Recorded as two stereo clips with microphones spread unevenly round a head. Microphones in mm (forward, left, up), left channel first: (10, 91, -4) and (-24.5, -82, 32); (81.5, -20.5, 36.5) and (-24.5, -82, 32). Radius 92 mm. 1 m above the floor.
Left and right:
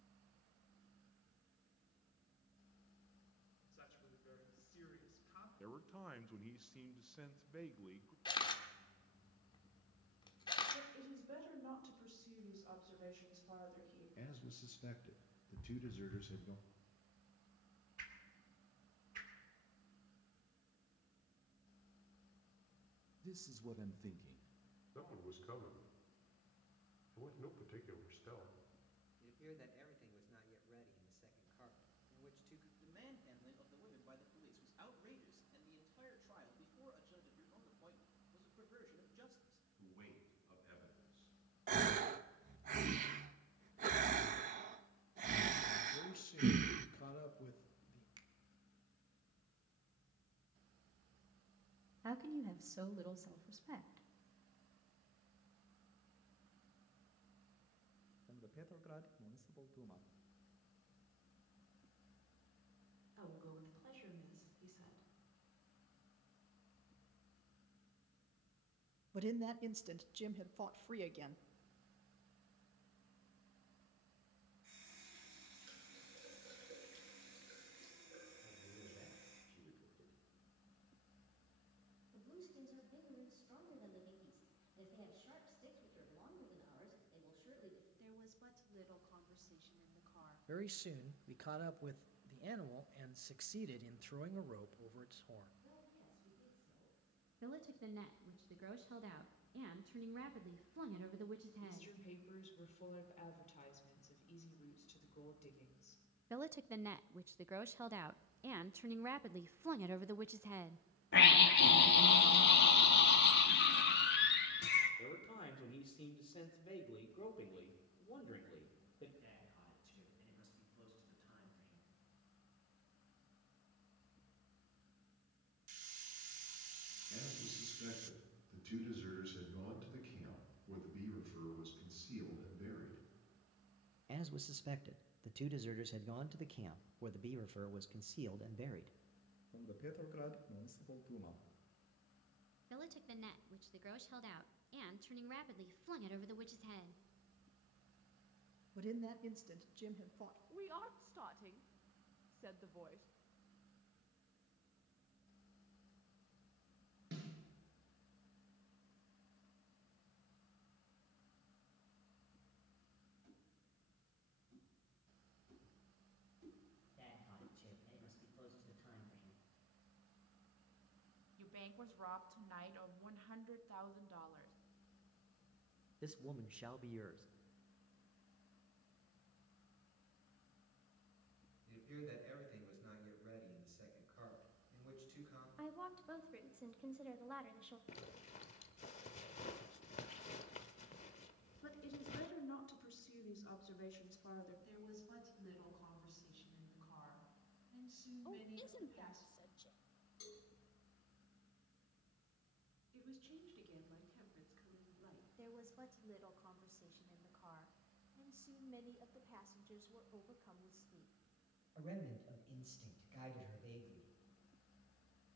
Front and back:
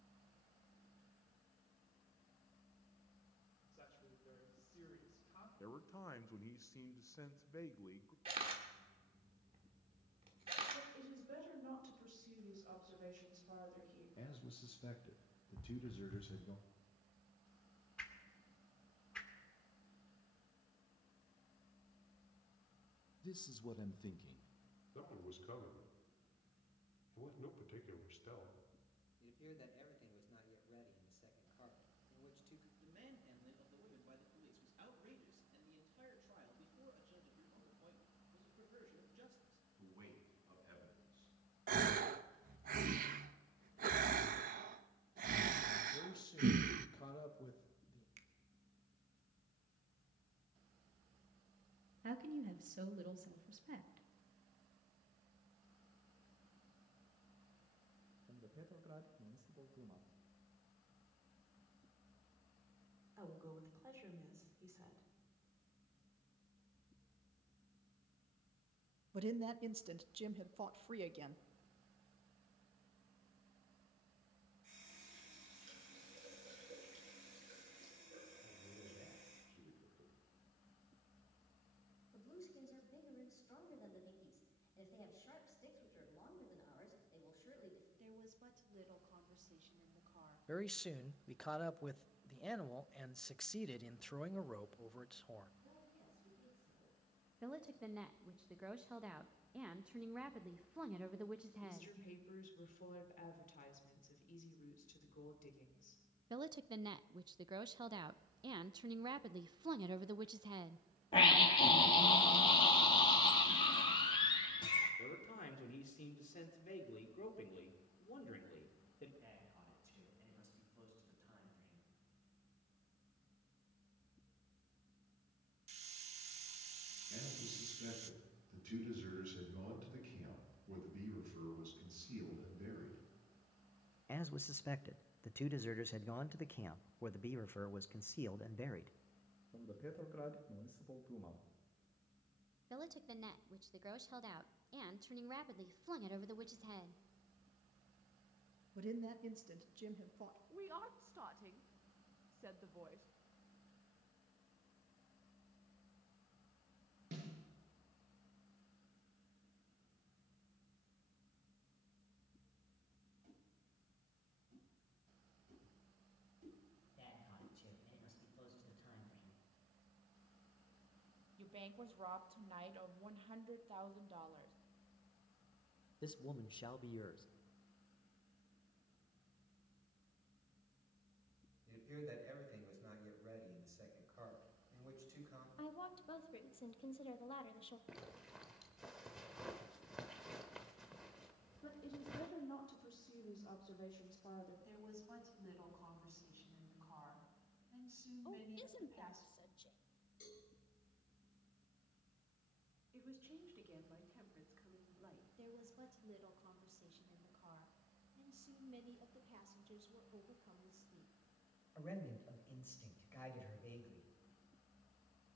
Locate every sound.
3.7 s a woman speaking: 100° left, 3.5 m
5.6 s a man speaking: 10° left, 0.8 m
8.2 s a camera shutter: 150° left, 1.2 m
10.7 s a woman speaking: 145° right, 6 m
14.2 s a man speaking: 70° left, 1.0 m
15.6 s footsteps: 85° right, 5.5 m
18.0 s a whoosh: 55° right, 2.5 m
23.2 s a man speaking: 25° right, 0.7 m
24.9 s a man speaking: straight ahead, 3 m
29.2 s a man speaking: 10° right, 2.5 m
32.8 s a man speaking: 175° right, 2 m
39.8 s a man speaking: 95° right, 8 m
41.7 s a gasp: 150° right, 0.6 m
45.9 s a man speaking: 85° left, 1.4 m
48.2 s a finger snap: 175° right, 0.9 m
52.0 s a woman speaking: 175° right, 1.2 m
58.3 s a man speaking: 160° left, 1.1 m
63.2 s a woman speaking: 85° right, 4 m
69.1 s a woman speaking: 160° right, 0.6 m
74.6 s a running tap: 130° right, 8.5 m
78.4 s a man speaking: 160° right, 3 m
82.1 s a woman speaking: 35° right, 6 m
88.0 s a woman speaking: 135° right, 1.8 m
90.5 s a man speaking: 55° right, 0.5 m
95.6 s a woman speaking: 125° right, 9.5 m
97.4 s a woman speaking: 70° right, 0.8 m
101.6 s a woman speaking: 25° left, 2.5 m
106.3 s a woman speaking: 175° left, 0.5 m
111.1 s a scream: 85° left, 2.5 m
115.0 s a man speaking: 15° left, 3 m
119.2 s a man speaking: 85° right, 8 m
125.7 s a hiss: 130° right, 0.8 m
127.1 s a man speaking: 135° right, 8.5 m
134.1 s a man speaking: 40° right, 0.6 m
139.5 s a man speaking: 110° left, 1.6 m
142.7 s a woman speaking: 100° right, 0.8 m
148.8 s a woman speaking: 150° right, 0.8 m
150.5 s a woman speaking: 170° left, 0.5 m
157.1 s a snare drum: 130° right, 7.5 m
163.2 s a whoosh: 135° right, 4.5 m
167.0 s a man speaking: 5° right, 4 m
171.4 s a woman speaking: 105° right, 1.1 m
176.0 s a man speaking: 10° right, 0.9 m
181.7 s a man speaking: 85° right, 6.5 m
185.6 s a woman speaking: 15° right, 1.4 m
187.9 s a zipper: 125° left, 0.8 m
191.6 s a woman speaking: 90° left, 2.5 m
194.6 s a woman speaking: 85° right, 9 m
198.2 s a woman speaking: 50° left, 0.6 m
200.2 s a cowbell: 75° left, 3.5 m
202.9 s a woman speaking: 80° right, 3 m
205.4 s a woman speaking: 175° left, 1.6 m
211.8 s a man speaking: 45° right, 5 m